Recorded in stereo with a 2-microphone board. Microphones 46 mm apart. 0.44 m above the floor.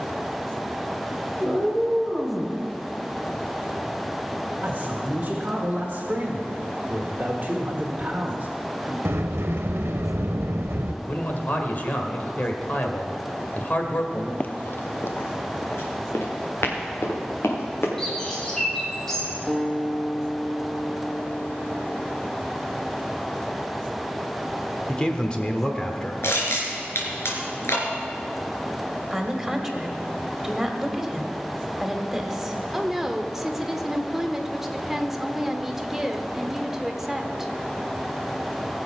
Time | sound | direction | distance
1.4 | a cat meowing | centre (ahead or behind) | 3.5 m
4.6 | a man speaking | 35° right (ahead or behind) | 1.5 m
9.1 | a sliding door | 75° right (ahead or behind) | 0.7 m
11.1 | a man speaking | 45° left (ahead or behind) | 1.7 m
14.4 | running footsteps | 35° left (ahead or behind) | 0.5 m
18.0 | a bird | 10° left (ahead or behind) | 3.5 m
19.5 | a guitar | 25° left (ahead or behind) | 2.5 m
24.9 | a man speaking | 25° left (ahead or behind) | 1.2 m
26.2 | crushing | 80° left | 3 m
29.1 | a woman speaking | 5° right (ahead or behind) | 1.8 m
32.7 | a woman speaking | 10° right (ahead or behind) | 1.0 m